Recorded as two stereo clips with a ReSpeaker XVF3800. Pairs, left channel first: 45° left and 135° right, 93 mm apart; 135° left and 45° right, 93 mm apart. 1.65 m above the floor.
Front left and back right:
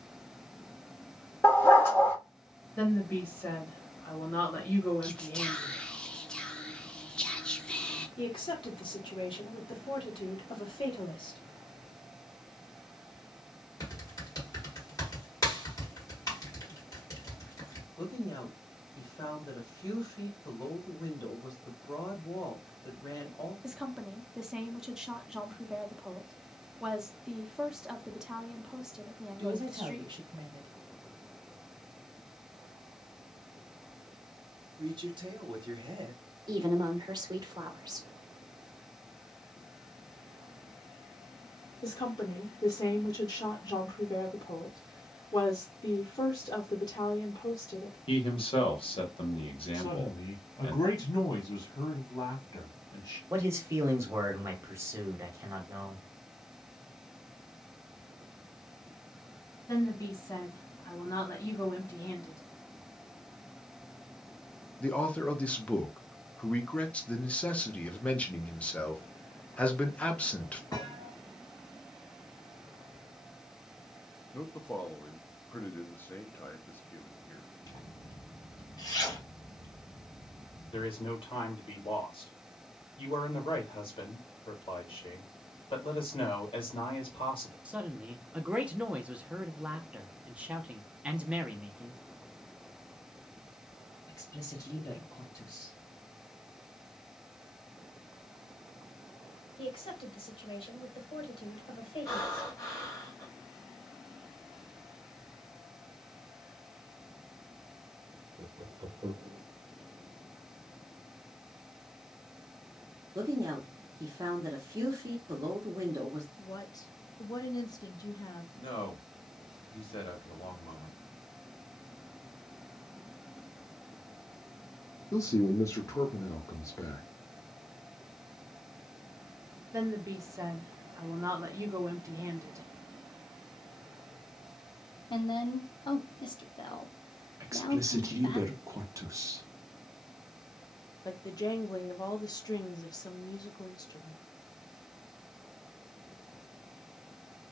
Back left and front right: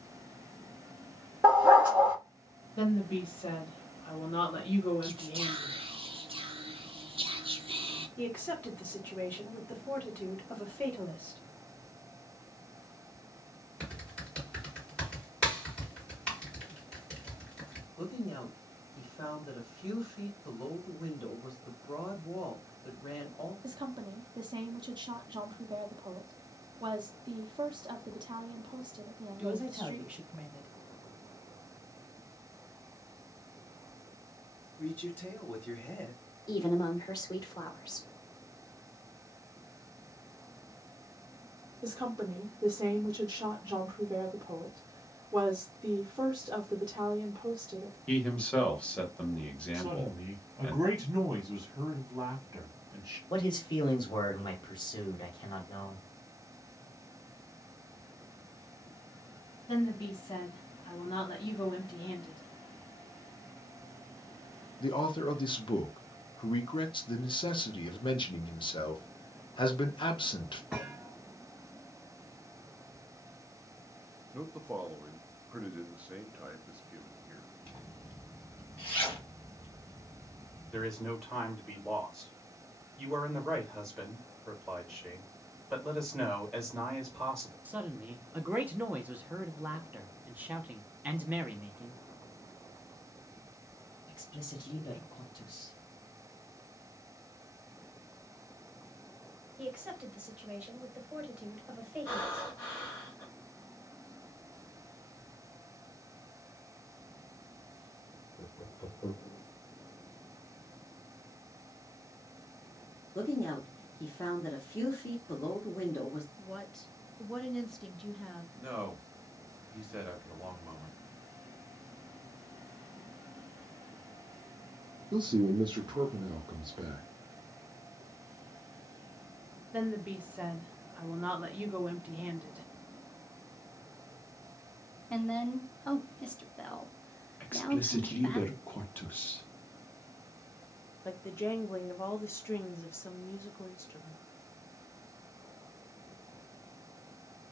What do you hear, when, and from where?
1.4 s a dog barking: 10° left, 1.1 m
2.8 s a woman speaking: 110° left, 1.3 m
5.0 s whispering: 35° right, 0.5 m
8.2 s a woman speaking: 65° left, 1.2 m
13.8 s typing on a keyboard: 60° left, 1.7 m
18.0 s a woman speaking: 90° left, 1.5 m
23.6 s a woman speaking: 50° right, 0.6 m
29.4 s a woman speaking: 120° right, 0.8 m
34.8 s a man speaking: 155° right, 1.0 m
36.5 s a woman speaking: straight behind, 0.9 m
41.8 s a woman speaking: 15° left, 0.7 m
48.1 s a man speaking: 55° left, 0.9 m
49.7 s a man speaking: 10° left, 1.0 m
53.3 s a man speaking: 165° left, 1.0 m
59.7 s a woman speaking: 95° left, 1.7 m
64.8 s a man speaking: 120° left, 0.6 m
70.7 s a thud: 40° left, 2 m
74.3 s a man speaking: 10° left, 0.5 m
77.7 s a zipper: 70° left, 2.0 m
80.7 s a man speaking: 50° left, 1.5 m
87.7 s a man speaking: 80° right, 0.6 m
94.1 s a woman speaking: 100° left, 1.6 m
99.6 s a woman speaking: 30° left, 1.2 m
102.0 s breathing: 85° left, 1.2 m
108.4 s laughter: 170° right, 0.5 m
113.2 s a woman speaking: 170° right, 0.8 m
116.4 s a woman speaking: 50° left, 0.5 m
118.5 s a man speaking: 35° left, 1.2 m
125.1 s a man speaking: 10° right, 0.5 m
129.7 s a woman speaking: 110° right, 0.6 m
135.1 s a woman speaking: 60° left, 0.6 m
137.4 s a woman speaking: 165° right, 0.7 m
141.1 s a woman speaking: 75° left, 0.6 m